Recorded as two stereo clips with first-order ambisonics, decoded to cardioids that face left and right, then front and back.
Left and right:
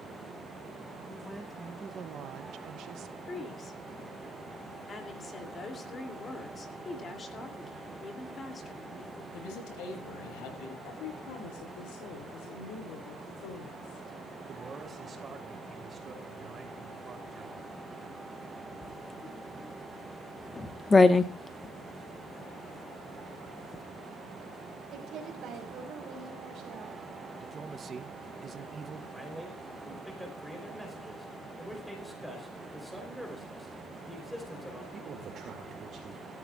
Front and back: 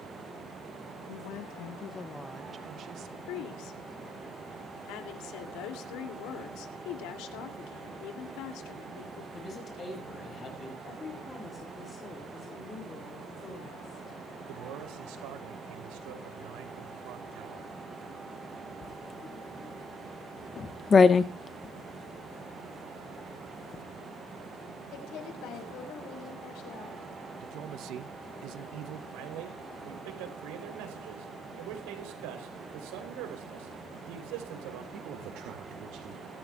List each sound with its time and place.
1.1 s a woman speaking: straight ahead, 1.3 m; by 3.2 s 140° right, 1.3 m
3.3 s a woman speaking: 20° left, 2.5 m
9.3 s a man speaking: 65° left, 6 m
10.8 s a woman speaking: 70° left, 3 m
14.5 s a man speaking: 160° right, 3 m
18.8 s writing: 35° left, 0.9 m
24.9 s a woman speaking: 35° right, 5 m
27.4 s a man speaking: 155° right, 0.7 m
29.1 s a man speaking: straight behind, 3.5 m
34.9 s a man speaking: 145° right, 2.5 m